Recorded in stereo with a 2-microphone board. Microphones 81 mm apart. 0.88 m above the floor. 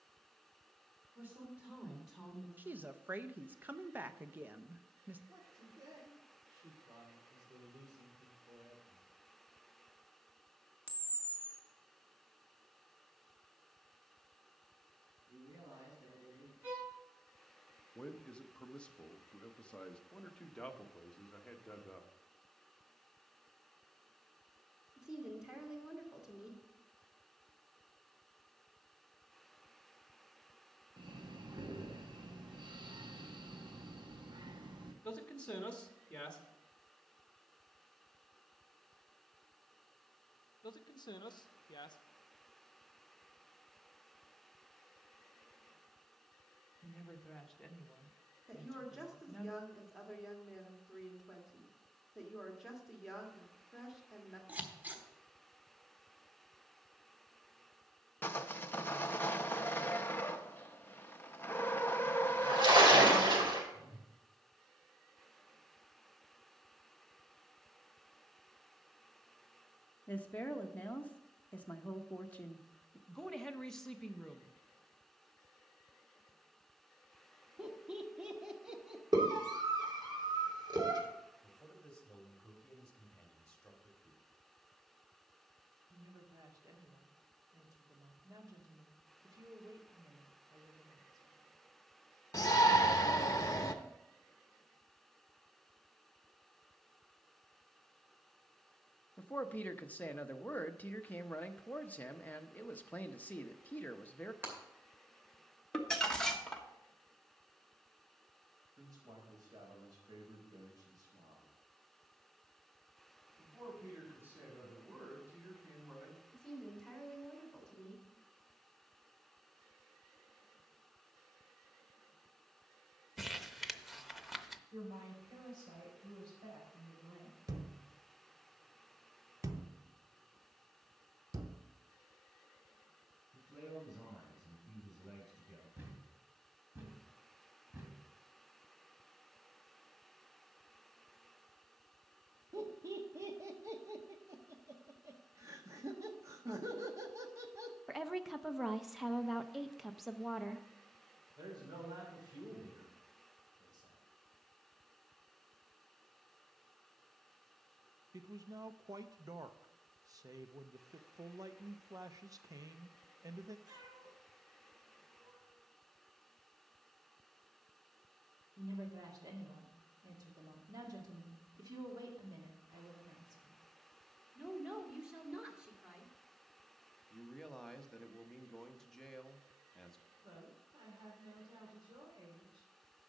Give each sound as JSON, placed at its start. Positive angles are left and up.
{"t": 1.1, "sound": "a woman speaking", "side_deg": -25, "distance_m": 3.0}
{"t": 2.6, "sound": "a woman speaking", "side_deg": -25, "distance_m": 0.6}
{"t": 5.3, "sound": "a man speaking", "side_deg": -50, "distance_m": 2.0}
{"t": 10.9, "sound": "a camera shutter", "side_deg": -25, "distance_m": 1.2}
{"t": 15.3, "sound": "a man speaking", "side_deg": -45, "distance_m": 6.5}
{"t": 16.6, "sound": "a violin", "side_deg": -25, "distance_m": 6.5}
{"t": 17.9, "sound": "a man speaking", "side_deg": 10, "distance_m": 0.7}
{"t": 20.1, "sound": "a man speaking", "side_deg": 10, "distance_m": 1.0}
{"t": 25.0, "sound": "a woman speaking", "side_deg": -10, "distance_m": 2.5}
{"t": 31.0, "sound": "breathing", "side_deg": -70, "distance_m": 0.8}
{"t": 35.0, "sound": "a man speaking", "side_deg": 15, "distance_m": 1.2}
{"t": 40.6, "sound": "a man speaking", "side_deg": 60, "distance_m": 0.7}
{"t": 46.8, "sound": "a woman speaking", "side_deg": 5, "distance_m": 1.3}
{"t": 48.5, "sound": "a woman speaking", "side_deg": -5, "distance_m": 2.0}
{"t": 54.5, "sound": "scissors", "side_deg": -20, "distance_m": 1.2}
{"t": 58.2, "sound": "sawing", "side_deg": 25, "distance_m": 0.6}
{"t": 62.2, "sound": "a splash", "side_deg": -75, "distance_m": 5.0}
{"t": 63.7, "sound": "a whoosh", "side_deg": -80, "distance_m": 4.5}
{"t": 70.1, "sound": "a woman speaking", "side_deg": 20, "distance_m": 0.8}
{"t": 73.1, "sound": "a woman speaking", "side_deg": 5, "distance_m": 0.8}
{"t": 77.6, "sound": "laughter", "side_deg": -10, "distance_m": 1.6}
{"t": 79.1, "sound": "a scream", "side_deg": -60, "distance_m": 3.0}
{"t": 81.4, "sound": "a man speaking", "side_deg": 10, "distance_m": 1.9}
{"t": 85.9, "sound": "a woman speaking", "side_deg": -50, "distance_m": 1.9}
{"t": 92.3, "sound": "a shout", "side_deg": 40, "distance_m": 0.8}
{"t": 99.2, "sound": "a man speaking", "side_deg": 20, "distance_m": 0.6}
{"t": 104.4, "sound": "breaking glass", "side_deg": -25, "distance_m": 2.5}
{"t": 105.7, "sound": "crumpling", "side_deg": 10, "distance_m": 1.2}
{"t": 108.8, "sound": "a man speaking", "side_deg": -50, "distance_m": 4.5}
{"t": 113.4, "sound": "a man speaking", "side_deg": -25, "distance_m": 5.5}
{"t": 116.3, "sound": "a woman speaking", "side_deg": 5, "distance_m": 2.5}
{"t": 123.2, "sound": "crumpling", "side_deg": 0, "distance_m": 0.6}
{"t": 124.7, "sound": "a woman speaking", "side_deg": -55, "distance_m": 4.0}
{"t": 127.5, "sound": "a thud", "side_deg": -45, "distance_m": 0.6}
{"t": 133.3, "sound": "a man speaking", "side_deg": 0, "distance_m": 5.0}
{"t": 135.8, "sound": "a thud", "side_deg": -25, "distance_m": 2.0}
{"t": 142.5, "sound": "laughter", "side_deg": -40, "distance_m": 1.3}
{"t": 147.9, "sound": "a woman speaking", "side_deg": -5, "distance_m": 0.6}
{"t": 151.4, "sound": "a man speaking", "side_deg": -55, "distance_m": 4.0}
{"t": 158.1, "sound": "a man speaking", "side_deg": -45, "distance_m": 0.6}
{"t": 163.7, "sound": "a cat meowing", "side_deg": -50, "distance_m": 1.8}
{"t": 168.6, "sound": "a woman speaking", "side_deg": -55, "distance_m": 2.5}
{"t": 174.3, "sound": "a woman speaking", "side_deg": -10, "distance_m": 2.0}
{"t": 177.1, "sound": "a man speaking", "side_deg": 5, "distance_m": 0.9}
{"t": 180.2, "sound": "a woman speaking", "side_deg": -70, "distance_m": 3.0}